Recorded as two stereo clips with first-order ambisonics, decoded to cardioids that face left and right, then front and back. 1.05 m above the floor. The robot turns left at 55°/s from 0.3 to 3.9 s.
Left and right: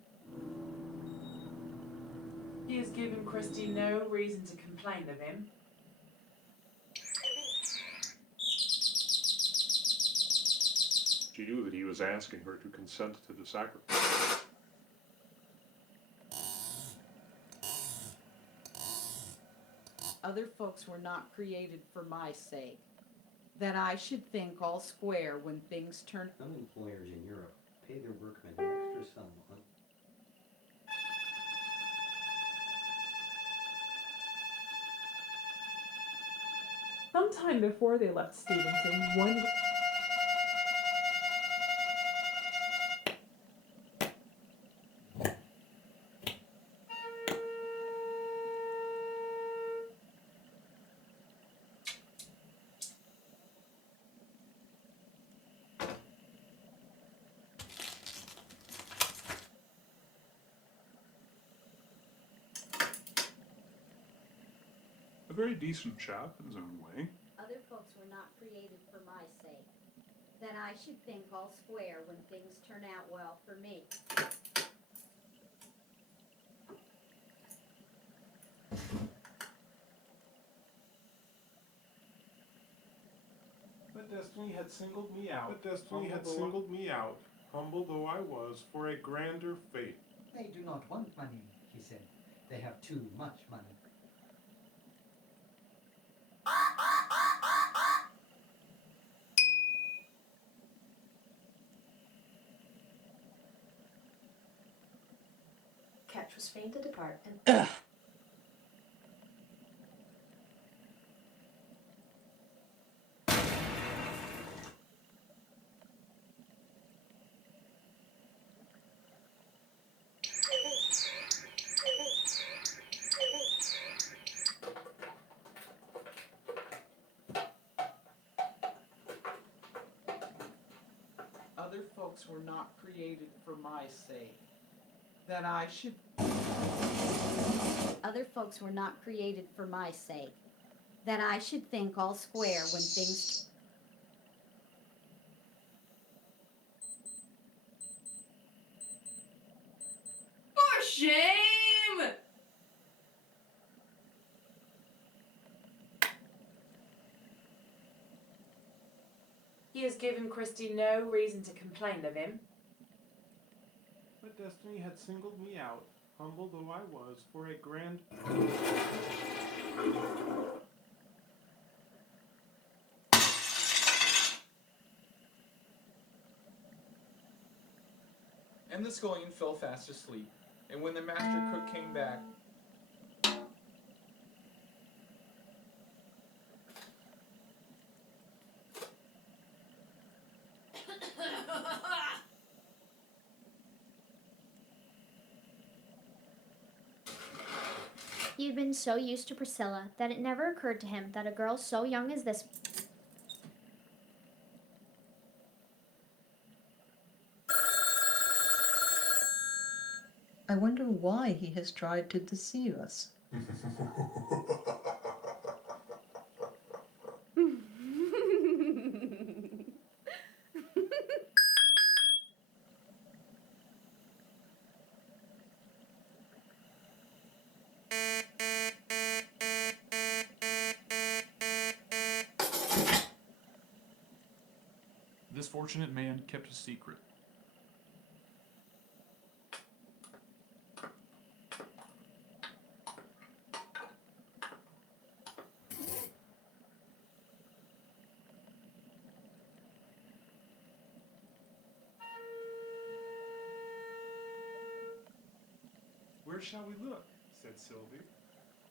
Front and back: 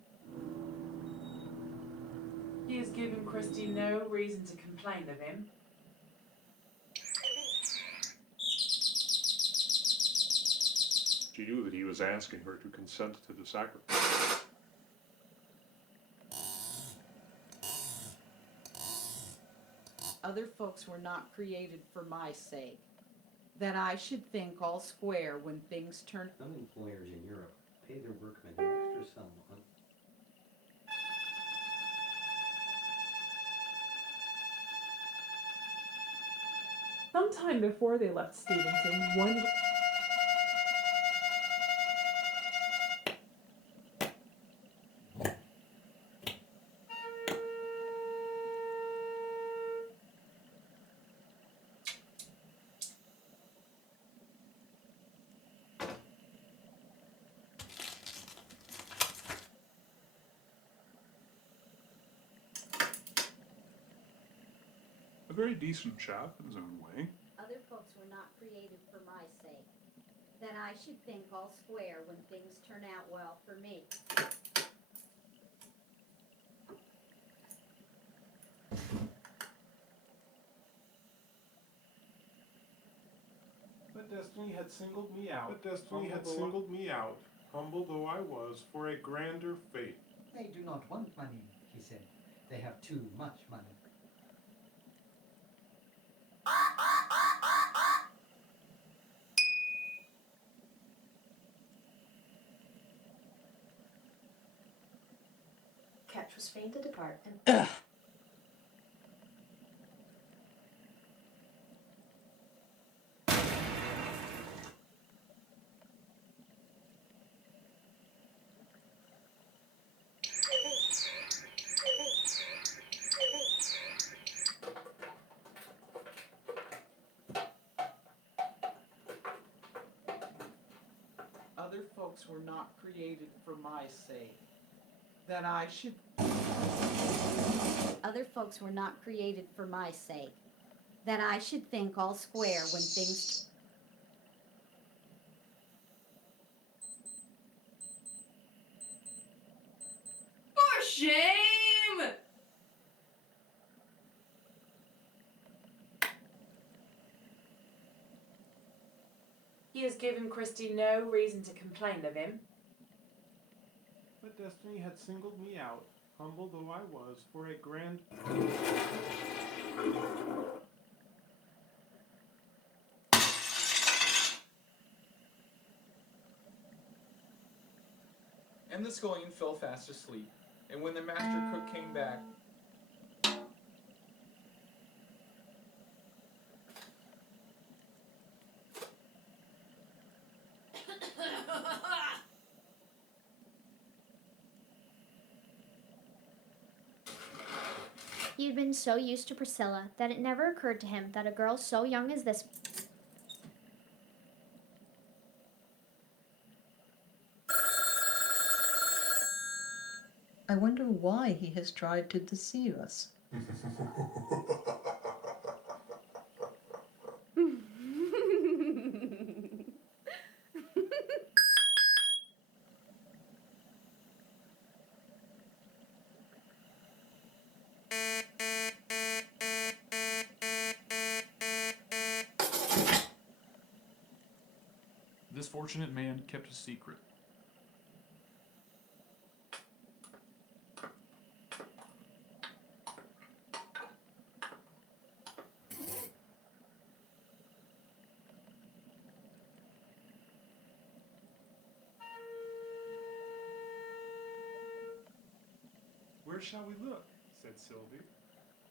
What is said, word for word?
He has given Christy no reason to complain of him. She knew that he was asking her to consent to the sacrifice. Other folks were not created for my sake. That I should think all square when things turn... Some employers in Europe pay their workmen an extra sum on... Sometime before they left Steventon, one... A very decent chap in his own way. Other folks were not created for my sake. That I should think all square when things turn out well for me. But destiny had singled me out. But destiny had singled me out, humble though I was, for a grander fate. They do not want money, he said. They have too much money. Ketch was fain to depart and... Ugh. Other folks were not created for my sake. That I should... Other folks were not created for my sake. That I should think all square when things... For shame! He has given Christy no reason to complain of him. But destiny had singled me out, humble though I was, for a grand... And the scullion fell fast asleep, and when the master cook came back... He had been so used to Priscilla that it never occurred to him that a girl so young as this... I wonder why he has tried to deceive us. This fortunate man kept a secret. Where shall we look? Said Sylvie.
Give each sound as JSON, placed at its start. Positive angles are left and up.
{"t": 2.7, "sound": "a woman speaking", "azimuth_deg": 135, "distance_m": 3.0}
{"t": 7.0, "sound": "a bird", "azimuth_deg": 160, "distance_m": 0.9}
{"t": 8.4, "sound": "a doorbell", "azimuth_deg": 70, "distance_m": 1.6}
{"t": 11.3, "sound": "a man speaking", "azimuth_deg": -160, "distance_m": 1.1}
{"t": 13.9, "sound": "a gunshot", "azimuth_deg": 135, "distance_m": 1.8}
{"t": 16.3, "sound": "cutlery clinking", "azimuth_deg": -135, "distance_m": 1.3}
{"t": 20.2, "sound": "a woman speaking", "azimuth_deg": 125, "distance_m": 1.1}
{"t": 26.4, "sound": "a man speaking", "azimuth_deg": 95, "distance_m": 2.0}
{"t": 28.6, "sound": "a piano", "azimuth_deg": 155, "distance_m": 0.6}
{"t": 30.9, "sound": "a violin", "azimuth_deg": 115, "distance_m": 4.0}
{"t": 37.1, "sound": "a woman speaking", "azimuth_deg": 115, "distance_m": 0.9}
{"t": 38.5, "sound": "a violin", "azimuth_deg": 20, "distance_m": 0.9}
{"t": 43.1, "sound": "a clap", "azimuth_deg": 70, "distance_m": 0.9}
{"t": 46.9, "sound": "a flute", "azimuth_deg": 50, "distance_m": 3.5}
{"t": 51.9, "sound": "a splash", "azimuth_deg": 170, "distance_m": 1.3}
{"t": 55.8, "sound": "a drawer", "azimuth_deg": 80, "distance_m": 0.7}
{"t": 57.6, "sound": "sawing", "azimuth_deg": 50, "distance_m": 0.7}
{"t": 62.5, "sound": "crushing", "azimuth_deg": 155, "distance_m": 3.0}
{"t": 65.3, "sound": "a man speaking", "azimuth_deg": 170, "distance_m": 1.3}
{"t": 67.4, "sound": "a woman speaking", "azimuth_deg": 135, "distance_m": 3.5}
{"t": 73.9, "sound": "crushing", "azimuth_deg": 170, "distance_m": 3.0}
{"t": 78.7, "sound": "a thud", "azimuth_deg": 165, "distance_m": 2.5}
{"t": 83.9, "sound": "a man speaking", "azimuth_deg": 110, "distance_m": 2.0}
{"t": 85.5, "sound": "a man speaking", "azimuth_deg": 70, "distance_m": 1.8}
{"t": 90.3, "sound": "a man speaking", "azimuth_deg": 85, "distance_m": 4.5}
{"t": 96.5, "sound": "an alarm", "azimuth_deg": 160, "distance_m": 2.5}
{"t": 99.4, "sound": "a clink", "azimuth_deg": 100, "distance_m": 0.6}
{"t": 106.1, "sound": "a woman speaking", "azimuth_deg": 100, "distance_m": 4.5}
{"t": 107.5, "sound": "a gasp", "azimuth_deg": -45, "distance_m": 0.6}
{"t": 113.3, "sound": "an explosion", "azimuth_deg": 145, "distance_m": 1.5}
{"t": 120.2, "sound": "a bird", "azimuth_deg": -155, "distance_m": 1.2}
{"t": 124.6, "sound": "a rattle", "azimuth_deg": 100, "distance_m": 3.5}
{"t": 131.6, "sound": "a woman speaking", "azimuth_deg": 135, "distance_m": 2.0}
{"t": 136.2, "sound": "boiling", "azimuth_deg": 165, "distance_m": 2.5}
{"t": 138.0, "sound": "a woman speaking", "azimuth_deg": 135, "distance_m": 0.9}
{"t": 142.3, "sound": "a rattle", "azimuth_deg": 100, "distance_m": 5.0}
{"t": 146.8, "sound": "an alarm clock", "azimuth_deg": 100, "distance_m": 4.5}
{"t": 150.6, "sound": "a shout", "azimuth_deg": 80, "distance_m": 2.5}
{"t": 156.0, "sound": "a clap", "azimuth_deg": -100, "distance_m": 1.4}
{"t": 159.7, "sound": "a woman speaking", "azimuth_deg": 140, "distance_m": 3.0}
{"t": 164.2, "sound": "a man speaking", "azimuth_deg": -140, "distance_m": 1.0}
{"t": 168.1, "sound": "a toilet flushing", "azimuth_deg": 40, "distance_m": 0.9}
{"t": 173.1, "sound": "breaking glass", "azimuth_deg": 70, "distance_m": 1.2}
{"t": 178.7, "sound": "a man speaking", "azimuth_deg": 55, "distance_m": 1.6}
{"t": 181.2, "sound": "a guitar", "azimuth_deg": 115, "distance_m": 1.4}
{"t": 183.2, "sound": "a snare drum", "azimuth_deg": 90, "distance_m": 0.9}
{"t": 186.7, "sound": "a crack", "azimuth_deg": 125, "distance_m": 2.5}
{"t": 190.7, "sound": "a cough", "azimuth_deg": 170, "distance_m": 2.5}
{"t": 197.1, "sound": "tearing paper", "azimuth_deg": 55, "distance_m": 3.5}
{"t": 198.4, "sound": "a woman speaking", "azimuth_deg": -175, "distance_m": 0.8}
{"t": 202.5, "sound": "keys jangling", "azimuth_deg": -110, "distance_m": 0.6}
{"t": 207.5, "sound": "a phone ringing", "azimuth_deg": 105, "distance_m": 1.9}
{"t": 210.5, "sound": "a woman speaking", "azimuth_deg": 20, "distance_m": 0.9}
{"t": 213.3, "sound": "laughter", "azimuth_deg": 135, "distance_m": 4.0}
{"t": 217.4, "sound": "laughter", "azimuth_deg": -130, "distance_m": 0.6}
{"t": 221.4, "sound": "an alarm", "azimuth_deg": 140, "distance_m": 1.4}
{"t": 227.9, "sound": "an alarm clock", "azimuth_deg": -55, "distance_m": 0.5}
{"t": 232.4, "sound": "writing", "azimuth_deg": 155, "distance_m": 2.5}
{"t": 235.3, "sound": "a man speaking", "azimuth_deg": -70, "distance_m": 0.7}
{"t": 239.5, "sound": "chopping", "azimuth_deg": 125, "distance_m": 1.9}
{"t": 245.6, "sound": "a zipper", "azimuth_deg": 90, "distance_m": 0.6}
{"t": 252.0, "sound": "a flute", "azimuth_deg": 85, "distance_m": 4.0}
{"t": 256.2, "sound": "a man speaking", "azimuth_deg": 150, "distance_m": 1.9}